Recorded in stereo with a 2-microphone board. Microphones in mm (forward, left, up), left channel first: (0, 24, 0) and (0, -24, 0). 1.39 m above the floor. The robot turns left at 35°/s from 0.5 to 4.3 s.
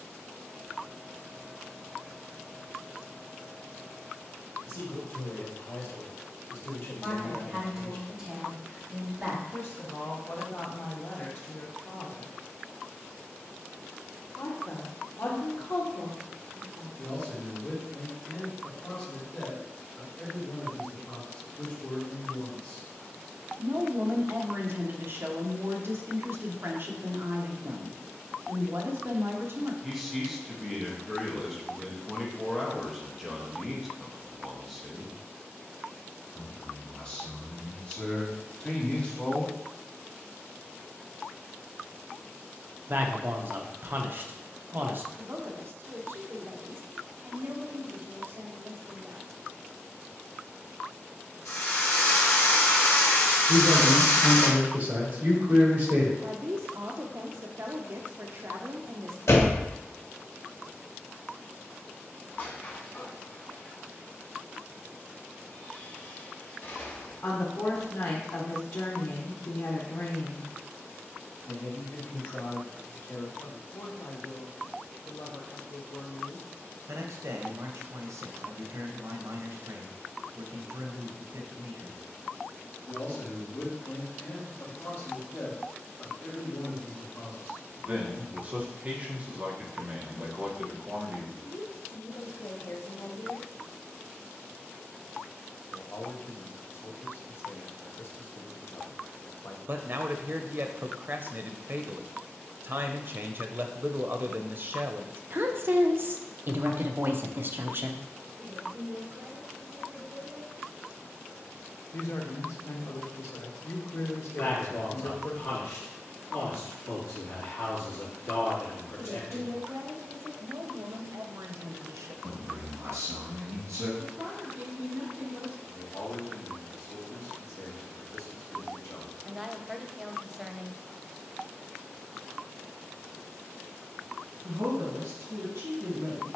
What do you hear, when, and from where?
4.7 s a man speaking: 70° left (ahead or behind), 1.9 m
7.0 s a woman speaking: 15° right (ahead or behind), 3.5 m
9.5 s a woman speaking: 50° left (ahead or behind), 1.5 m
14.4 s a woman speaking: 80° left, 1.9 m
17.0 s a man speaking: 25° left (ahead or behind), 3 m
23.6 s a woman speaking: 50° right (ahead or behind), 1.1 m
29.8 s a man speaking: centre (ahead or behind), 1.5 m
36.3 s a man speaking: 20° left (ahead or behind), 3 m
42.9 s a man speaking: 45° right (ahead or behind), 0.8 m
45.2 s a woman speaking: 50° right (ahead or behind), 1.2 m
51.5 s a drill: 75° left (ahead or behind), 2.5 m
53.5 s a man speaking: 40° right (ahead or behind), 3.5 m
56.2 s a woman speaking: 65° right (ahead or behind), 0.6 m
59.3 s a door slam: 65° left (ahead or behind), 1.1 m
62.3 s a squeak: 45° left (ahead or behind), 1.9 m
67.2 s a woman speaking: 70° left (ahead or behind), 1.2 m
71.5 s a man speaking: 65° left (ahead or behind), 1.9 m
73.4 s a woman speaking: 65° left (ahead or behind), 0.8 m
76.9 s a man speaking: 80° right, 1.1 m
82.9 s a man speaking: 60° left (ahead or behind), 2.5 m
87.8 s a man speaking: 30° right (ahead or behind), 1.4 m
91.4 s a woman speaking: 70° left (ahead or behind), 1.2 m
95.7 s a man speaking: 55° left (ahead or behind), 0.9 m
99.7 s a man speaking: 45° right (ahead or behind), 0.5 m
105.3 s a woman speaking: 50° right (ahead or behind), 0.7 m
108.4 s a woman speaking: 50° right (ahead or behind), 1.8 m
111.9 s a man speaking: 70° left (ahead or behind), 1.2 m
114.4 s a man speaking: 70° left (ahead or behind), 3 m
119.0 s a woman speaking: 55° right (ahead or behind), 1.2 m
120.4 s a woman speaking: 80° right, 0.7 m
122.2 s a man speaking: 70° right (ahead or behind), 2.5 m
124.0 s a woman speaking: 35° right (ahead or behind), 3 m
125.7 s a man speaking: 70° left (ahead or behind), 2.5 m
129.2 s a woman speaking: 10° right (ahead or behind), 0.6 m
134.4 s a woman speaking: 80° right, 1.7 m